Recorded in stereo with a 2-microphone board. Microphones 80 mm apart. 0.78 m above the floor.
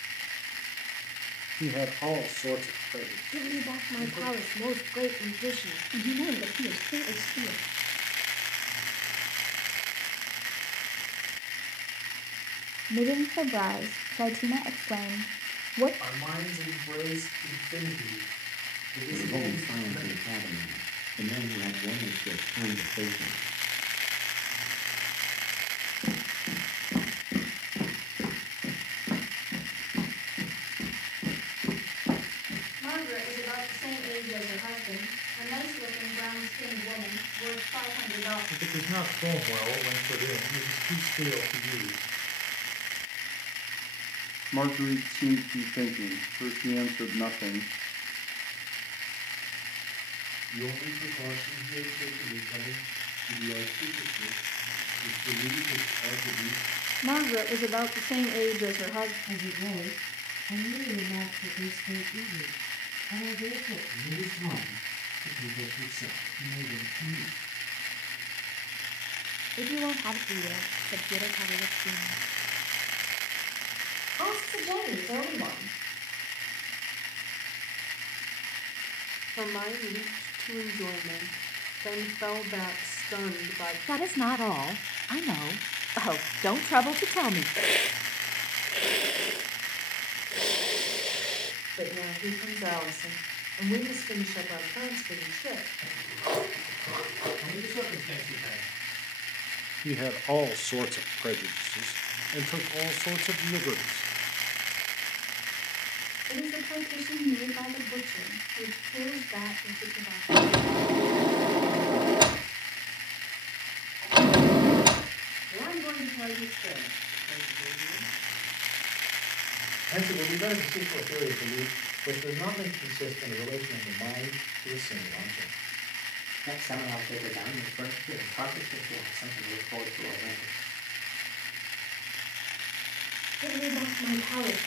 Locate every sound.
1.6 s a man speaking: 35° right (ahead or behind), 0.6 m; by 4.3 s 45° right (ahead or behind), 2.5 m
3.3 s a woman speaking: 20° left (ahead or behind), 1.2 m
5.9 s a woman speaking: 5° left (ahead or behind), 1.5 m
12.9 s a woman speaking: 40° right (ahead or behind), 0.6 m
16.0 s a man speaking: 30° right (ahead or behind), 7.5 m
19.1 s a man speaking: 20° right (ahead or behind), 1.8 m
26.0 s footsteps: 40° right (ahead or behind), 2.5 m; by 32.6 s 35° right (ahead or behind), 6.5 m
32.8 s a woman speaking: centre (ahead or behind), 5.5 m
38.5 s a man speaking: 80° right, 3 m
44.5 s a man speaking: 35° left (ahead or behind), 0.8 m
50.5 s a man speaking: 5° left (ahead or behind), 6 m
57.0 s a woman speaking: 15° right (ahead or behind), 1.3 m
59.3 s a woman speaking: 15° left (ahead or behind), 6.5 m
63.9 s a man speaking: 5° left (ahead or behind), 5 m
69.6 s a woman speaking: 25° right (ahead or behind), 0.6 m
74.2 s a woman speaking: 65° right (ahead or behind), 2.5 m
79.4 s a woman speaking: 30° left (ahead or behind), 1.4 m
83.9 s a woman speaking: 25° left (ahead or behind), 0.5 m
87.6 s a hiss: 10° left (ahead or behind), 0.6 m
91.8 s a woman speaking: 65° right (ahead or behind), 2.5 m
95.8 s a drawer: 70° right (ahead or behind), 3.5 m
97.4 s a man speaking: 10° right (ahead or behind), 6 m
99.8 s a man speaking: 5° left (ahead or behind), 0.5 m
106.3 s a woman speaking: 5° left (ahead or behind), 2.5 m
110.3 s a sliding door: 85° right, 0.6 m
115.5 s a woman speaking: 10° right (ahead or behind), 6 m
119.9 s a man speaking: 5° right (ahead or behind), 3 m
126.5 s a man speaking: 20° right (ahead or behind), 6 m
133.4 s a woman speaking: 15° right (ahead or behind), 4 m